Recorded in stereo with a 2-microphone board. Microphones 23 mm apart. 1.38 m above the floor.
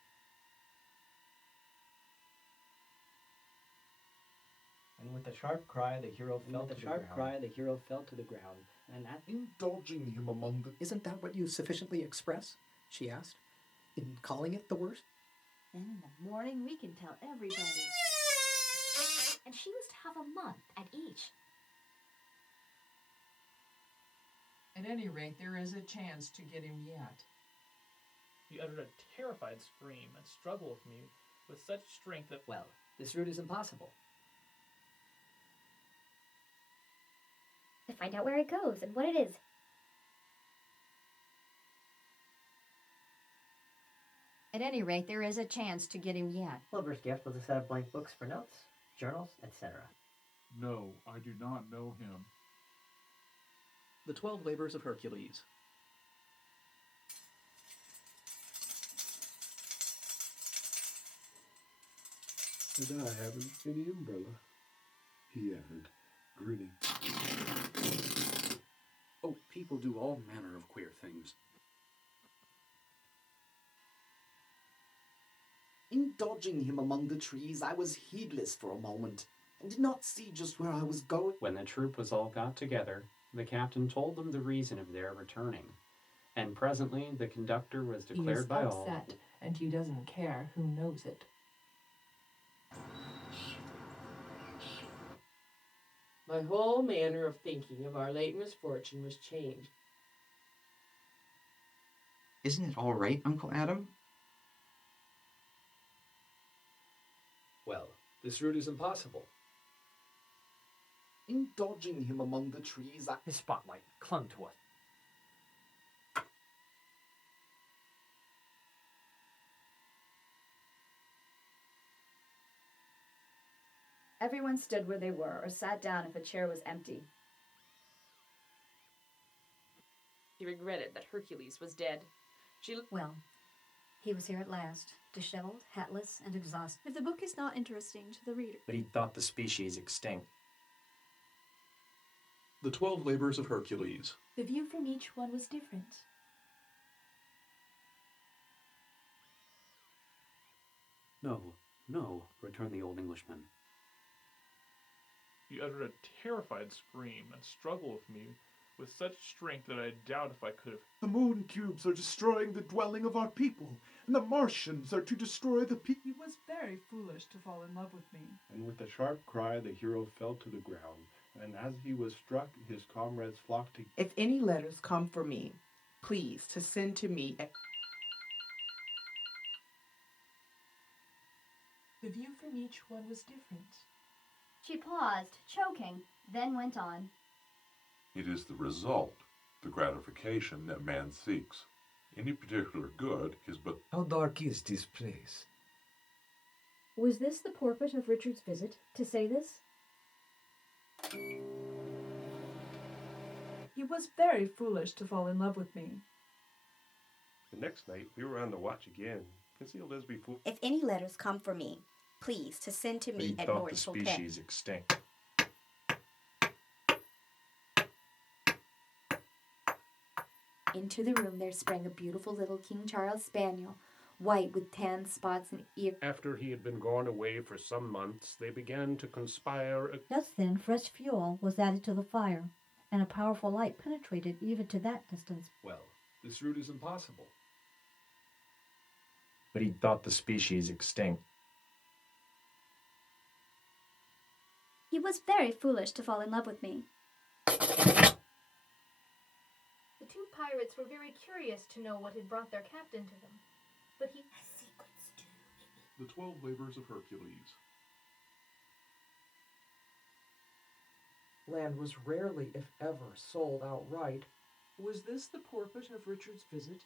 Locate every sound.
5.0 s a man speaking: 35° left (ahead or behind), 1.6 m
6.4 s a man speaking: 40° left (ahead or behind), 1.1 m
9.3 s a man speaking: 75° left (ahead or behind), 1.4 m
10.8 s a man speaking: 15° left (ahead or behind), 0.7 m
15.7 s a woman speaking: 55° left (ahead or behind), 0.7 m
17.5 s a squeak: 15° right (ahead or behind), 0.9 m
19.4 s a woman speaking: 55° left (ahead or behind), 1.1 m
24.8 s a woman speaking: 35° left (ahead or behind), 1.7 m
28.5 s a man speaking: 10° right (ahead or behind), 0.9 m
32.5 s a man speaking: 60° left (ahead or behind), 0.8 m
37.9 s a woman speaking: 85° left, 0.9 m
44.5 s a woman speaking: 60° right (ahead or behind), 0.6 m
46.7 s a man speaking: 85° left, 1.1 m
50.5 s a man speaking: 65° left (ahead or behind), 1.3 m
54.1 s a man speaking: 50° left (ahead or behind), 0.5 m
57.1 s cutlery clinking: 35° right (ahead or behind), 0.8 m
62.8 s a man speaking: 25° right (ahead or behind), 0.8 m
66.8 s tearing paper: 35° left (ahead or behind), 1.0 m
69.2 s a man speaking: 15° right (ahead or behind), 0.7 m
75.9 s a man speaking: 30° left (ahead or behind), 0.8 m
81.4 s a man speaking: 60° left (ahead or behind), 1.1 m
88.1 s a woman speaking: 25° left (ahead or behind), 1.4 m
92.7 s a bird: 15° left (ahead or behind), 1.6 m
96.3 s a woman speaking: 35° left (ahead or behind), 1.2 m
102.4 s a man speaking: 30° right (ahead or behind), 0.8 m
107.7 s a man speaking: 70° left (ahead or behind), 1.2 m
111.3 s a man speaking: 55° left (ahead or behind), 1.0 m
113.3 s a man speaking: 55° right (ahead or behind), 0.6 m
116.2 s a splash: 30° left (ahead or behind), 1.5 m
124.2 s a woman speaking: 80° left, 0.9 m
130.4 s a woman speaking: 25° right (ahead or behind), 0.6 m
132.9 s a woman speaking: 65° left (ahead or behind), 1.1 m
136.8 s a woman speaking: 15° right (ahead or behind), 0.5 m
138.7 s a man speaking: 10° right (ahead or behind), 0.8 m
142.6 s a man speaking: 30° left (ahead or behind), 0.9 m
144.4 s a woman speaking: 80° left, 1.0 m
151.2 s a man speaking: 5° left (ahead or behind), 0.6 m
155.5 s a man speaking: 60° left (ahead or behind), 0.7 m
161.0 s a man speaking: 30° left (ahead or behind), 0.6 m
166.0 s a woman speaking: 75° left (ahead or behind), 1.4 m
168.5 s a man speaking: 65° left (ahead or behind), 1.0 m
174.0 s a woman speaking: 65° left (ahead or behind), 0.8 m
177.5 s a ringtone: 50° left (ahead or behind), 0.9 m
182.0 s a woman speaking: 30° left (ahead or behind), 1.6 m
184.6 s a woman speaking: 65° left (ahead or behind), 1.5 m
188.2 s a man speaking: 35° right (ahead or behind), 0.9 m
193.9 s a man speaking: 45° right (ahead or behind), 0.7 m
197.0 s a woman speaking: 80° left, 0.7 m
201.0 s a microwave: 10° left (ahead or behind), 0.9 m
203.8 s a woman speaking: 70° left (ahead or behind), 1.2 m
207.5 s a man speaking: 45° left (ahead or behind), 0.7 m
210.4 s a woman speaking: 10° left (ahead or behind), 0.5 m
213.2 s a man speaking: 40° left (ahead or behind), 0.7 m
214.9 s hammering: 30° right (ahead or behind), 1.4 m
220.7 s a woman speaking: 10° right (ahead or behind), 0.7 m
226.0 s a man speaking: 50° right (ahead or behind), 0.5 m
230.1 s a woman speaking: 65° right (ahead or behind), 0.6 m
235.6 s a man speaking: 85° left, 0.9 m
239.5 s a man speaking: 60° left (ahead or behind), 0.7 m
244.9 s a woman speaking: 30° left (ahead or behind), 0.6 m
247.5 s writing: 70° right (ahead or behind), 0.5 m
250.0 s a woman speaking: 80° left, 1.3 m
254.3 s whispering: 70° left (ahead or behind), 1.5 m
256.0 s a man speaking: 75° left (ahead or behind), 1.1 m
261.5 s a woman speaking: 40° left (ahead or behind), 1.4 m
264.8 s a woman speaking: 15° right (ahead or behind), 0.9 m